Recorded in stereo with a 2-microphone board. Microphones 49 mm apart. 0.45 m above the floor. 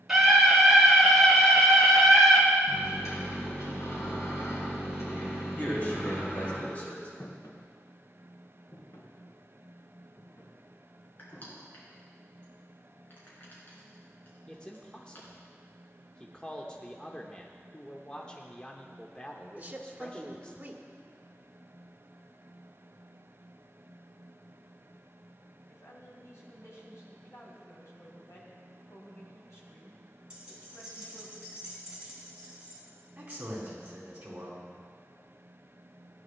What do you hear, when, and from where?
0.1 s a scream: 10° right (ahead or behind), 5 m; by 2.4 s 10° left (ahead or behind), 3.5 m
2.7 s a microwave: 75° left (ahead or behind), 4.5 m
5.6 s a man speaking: 30° left (ahead or behind), 4 m
7.2 s footsteps: 75° left (ahead or behind), 1.6 m; by 11.6 s 85° left, 5 m
11.2 s crushing: 40° left (ahead or behind), 4 m
14.5 s a man speaking: 20° left (ahead or behind), 0.8 m
19.6 s a man speaking: 35° right (ahead or behind), 1.3 m
25.7 s a woman speaking: 70° left (ahead or behind), 3 m
30.3 s keys jangling: 20° right (ahead or behind), 3.5 m
33.2 s a man speaking: 25° right (ahead or behind), 4 m